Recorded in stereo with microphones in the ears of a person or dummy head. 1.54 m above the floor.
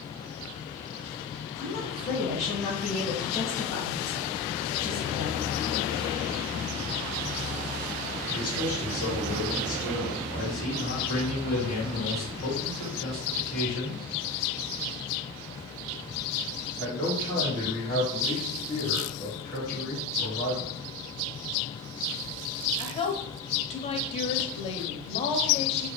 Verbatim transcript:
I'm not afraid I shall not be able to justify myself, she said. Especially so little still. Is he not bringing with him the most potent of justification? At no time did we have the least fear of treachery or violence. I hope to my dearest lady, long may she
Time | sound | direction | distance
1.6 | a woman speaking | 15° left (ahead or behind) | 0.9 m
8.3 | a man speaking | 70° left (ahead or behind) | 1.3 m
10.2 | a man speaking | 45° left (ahead or behind) | 1.3 m
16.8 | a man speaking | 35° left (ahead or behind) | 1.3 m
22.8 | a woman speaking | 35° left (ahead or behind) | 0.6 m